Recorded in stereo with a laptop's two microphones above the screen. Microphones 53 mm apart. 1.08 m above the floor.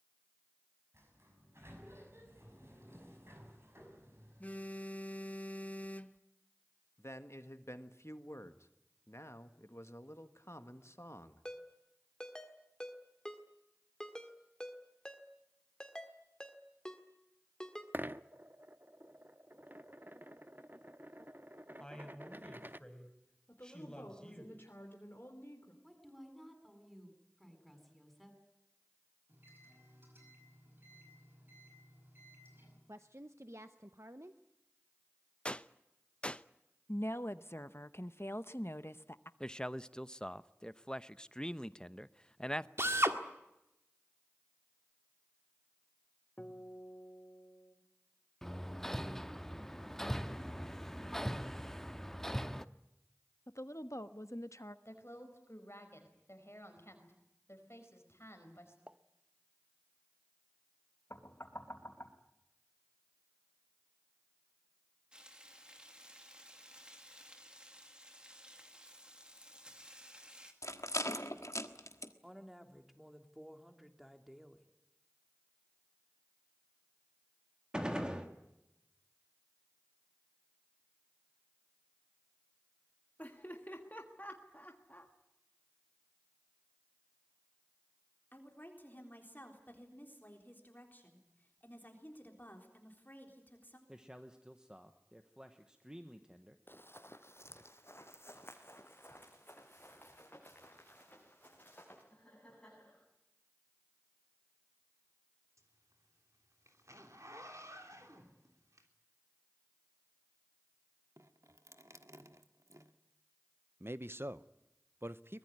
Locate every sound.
0.9 s a sliding door: 50° right (ahead or behind), 6 m
4.4 s a phone buzzing: 30° left (ahead or behind), 0.8 m
7.0 s a man speaking: 60° left (ahead or behind), 1.8 m
11.4 s a ringtone: 15° left (ahead or behind), 1.6 m
17.9 s a dropped coin: 40° right (ahead or behind), 0.6 m
21.8 s a woman speaking: 15° left (ahead or behind), 6 m
23.5 s a woman speaking: 40° left (ahead or behind), 3.5 m
25.8 s a woman speaking: centre (ahead or behind), 8 m
29.3 s a microwave: 45° right (ahead or behind), 5 m
32.9 s a woman speaking: 60° right (ahead or behind), 0.8 m
35.5 s a gunshot: 20° left (ahead or behind), 0.7 m
36.9 s a woman speaking: 50° left (ahead or behind), 0.9 m
39.4 s a man speaking: 15° left (ahead or behind), 0.9 m
42.8 s a drill: 55° right (ahead or behind), 1.8 m
46.4 s a guitar: 25° left (ahead or behind), 3.5 m
48.4 s hammering: 10° left (ahead or behind), 0.6 m
53.5 s a woman speaking: 75° left (ahead or behind), 1.2 m
54.9 s a woman speaking: 55° left (ahead or behind), 5 m
58.9 s a pop: 20° right (ahead or behind), 0.5 m
61.1 s knocking: 50° left (ahead or behind), 3.5 m
65.1 s frying: 15° right (ahead or behind), 1.9 m
70.6 s a rattle: 80° left, 1.5 m
72.2 s a woman speaking: 5° right (ahead or behind), 3 m
77.7 s a gunshot: 15° right (ahead or behind), 1.5 m
83.2 s laughter: 35° left (ahead or behind), 1.5 m
88.3 s a woman speaking: 35° left (ahead or behind), 3.5 m
93.9 s a man speaking: 15° right (ahead or behind), 1.0 m
96.7 s running footsteps: 45° left (ahead or behind), 1.6 m; by 102.0 s 35° left (ahead or behind), 7 m
102.1 s laughter: 15° left (ahead or behind), 8.5 m
105.6 s a zipper: 80° right, 3 m
111.2 s dripping: 75° right (ahead or behind), 1.4 m
113.8 s a man speaking: 50° right (ahead or behind), 0.7 m